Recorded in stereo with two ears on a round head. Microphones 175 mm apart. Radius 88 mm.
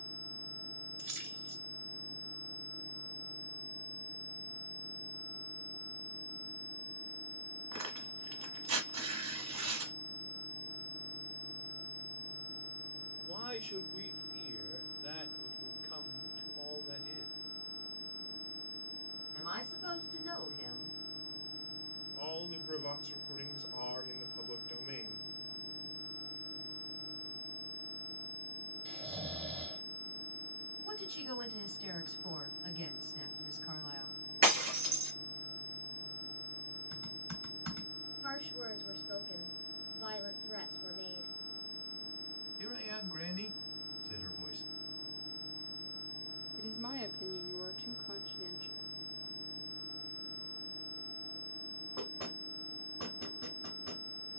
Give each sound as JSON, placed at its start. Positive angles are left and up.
{"t": 1.0, "sound": "a splash", "side_deg": -65, "distance_m": 1.8}
{"t": 7.7, "sound": "tearing paper", "side_deg": -85, "distance_m": 1.5}
{"t": 13.3, "sound": "a man speaking", "side_deg": -45, "distance_m": 2.0}
{"t": 19.3, "sound": "a woman speaking", "side_deg": -40, "distance_m": 3.0}
{"t": 22.2, "sound": "a man speaking", "side_deg": 35, "distance_m": 1.5}
{"t": 28.9, "sound": "snoring", "side_deg": -30, "distance_m": 1.0}
{"t": 30.8, "sound": "a woman speaking", "side_deg": -50, "distance_m": 4.0}
{"t": 34.4, "sound": "breaking glass", "side_deg": -45, "distance_m": 4.0}
{"t": 36.9, "sound": "typing on a keyboard", "side_deg": -70, "distance_m": 2.5}
{"t": 38.2, "sound": "a woman speaking", "side_deg": -60, "distance_m": 4.0}
{"t": 42.6, "sound": "a man speaking", "side_deg": -70, "distance_m": 3.5}
{"t": 46.6, "sound": "a woman speaking", "side_deg": -15, "distance_m": 0.7}
{"t": 52.0, "sound": "knocking", "side_deg": -65, "distance_m": 4.5}